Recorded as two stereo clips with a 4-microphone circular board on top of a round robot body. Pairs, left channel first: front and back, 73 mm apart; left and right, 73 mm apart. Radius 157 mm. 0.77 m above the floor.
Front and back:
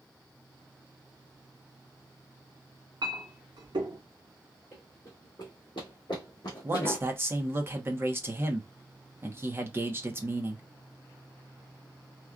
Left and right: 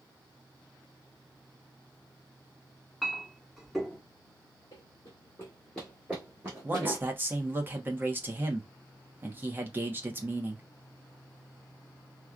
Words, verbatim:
Once that same look had been raised to him, and he had gauged its meaning.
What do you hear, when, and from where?
3.0 s a clink: straight behind, 1.6 m
4.7 s running footsteps: 65° left, 1.0 m; by 7.0 s 50° right, 1.1 m
6.6 s a man speaking: 135° right, 1.2 m